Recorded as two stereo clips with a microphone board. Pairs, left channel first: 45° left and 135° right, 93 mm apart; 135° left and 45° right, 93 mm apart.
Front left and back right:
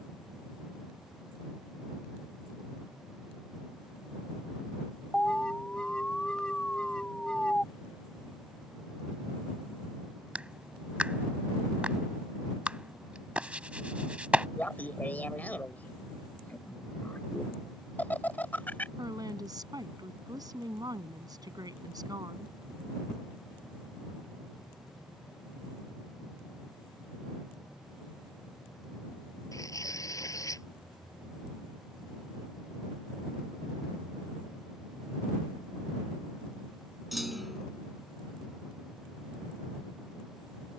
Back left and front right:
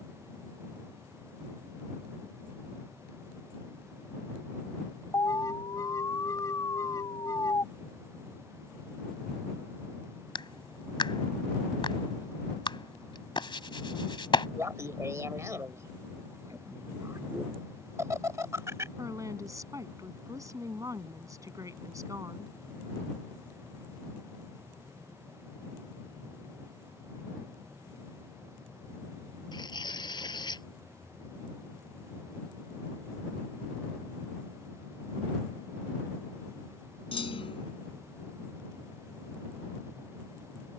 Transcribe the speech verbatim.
What do you know? Our land is spiked with glistening monuments to greatness gone.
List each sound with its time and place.
5.1 s an alarm: 120° left
10.3 s a clap: 150° left
14.6 s laughter: 15° right
19.0 s a woman speaking: 95° right
29.5 s tearing paper: 100° left
37.1 s a clunk: 135° left